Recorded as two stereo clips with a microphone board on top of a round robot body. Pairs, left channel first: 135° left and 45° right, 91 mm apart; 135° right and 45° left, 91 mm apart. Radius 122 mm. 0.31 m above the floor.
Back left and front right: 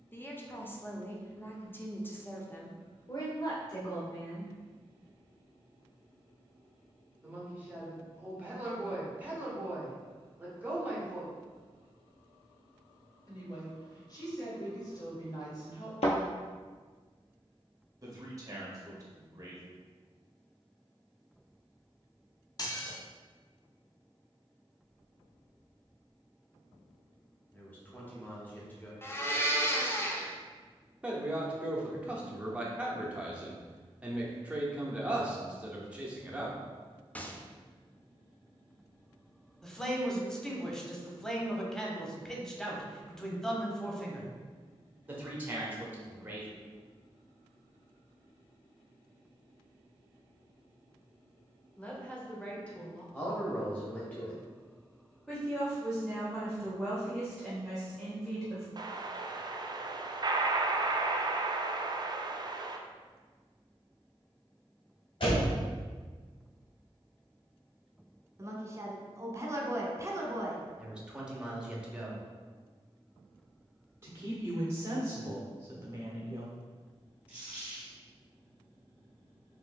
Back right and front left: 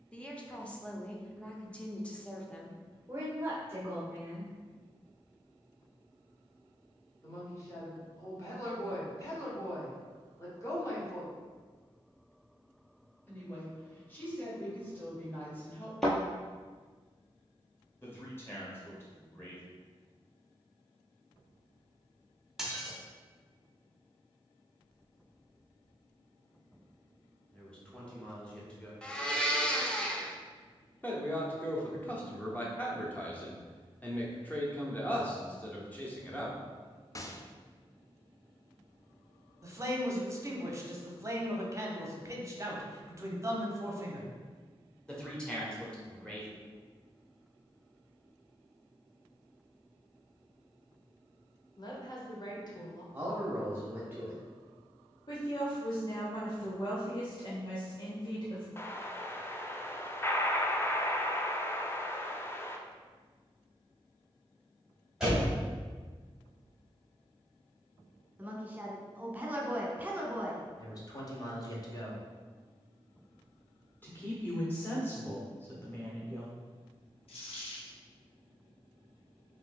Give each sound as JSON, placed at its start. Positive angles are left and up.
{"t": 0.1, "sound": "a woman speaking", "azimuth_deg": 165, "distance_m": 0.9}
{"t": 3.1, "sound": "a woman speaking", "azimuth_deg": 100, "distance_m": 1.3}
{"t": 7.2, "sound": "a woman speaking", "azimuth_deg": -110, "distance_m": 1.6}
{"t": 13.3, "sound": "a woman speaking", "azimuth_deg": 160, "distance_m": 1.9}
{"t": 16.0, "sound": "a thud", "azimuth_deg": 135, "distance_m": 0.8}
{"t": 18.0, "sound": "a man speaking", "azimuth_deg": -80, "distance_m": 1.8}
{"t": 22.6, "sound": "dishes clattering", "azimuth_deg": 130, "distance_m": 1.0}
{"t": 27.5, "sound": "a man speaking", "azimuth_deg": 165, "distance_m": 1.2}
{"t": 29.0, "sound": "a blender", "azimuth_deg": 155, "distance_m": 0.8}
{"t": 31.0, "sound": "a man speaking", "azimuth_deg": -100, "distance_m": 1.1}
{"t": 37.1, "sound": "a gunshot", "azimuth_deg": -160, "distance_m": 0.6}
{"t": 39.6, "sound": "a man speaking", "azimuth_deg": 55, "distance_m": 1.1}
{"t": 45.1, "sound": "a man speaking", "azimuth_deg": -75, "distance_m": 1.3}
{"t": 51.8, "sound": "a woman speaking", "azimuth_deg": -155, "distance_m": 1.2}
{"t": 53.1, "sound": "a man speaking", "azimuth_deg": 75, "distance_m": 1.2}
{"t": 55.3, "sound": "a woman speaking", "azimuth_deg": -140, "distance_m": 1.2}
{"t": 58.8, "sound": "an explosion", "azimuth_deg": -75, "distance_m": 0.6}
{"t": 65.2, "sound": "a door slam", "azimuth_deg": 125, "distance_m": 2.0}
{"t": 68.4, "sound": "a woman speaking", "azimuth_deg": -15, "distance_m": 1.1}
{"t": 70.8, "sound": "a man speaking", "azimuth_deg": -120, "distance_m": 1.2}
{"t": 74.0, "sound": "a man speaking", "azimuth_deg": -85, "distance_m": 1.3}
{"t": 77.3, "sound": "a dropped coin", "azimuth_deg": -125, "distance_m": 1.6}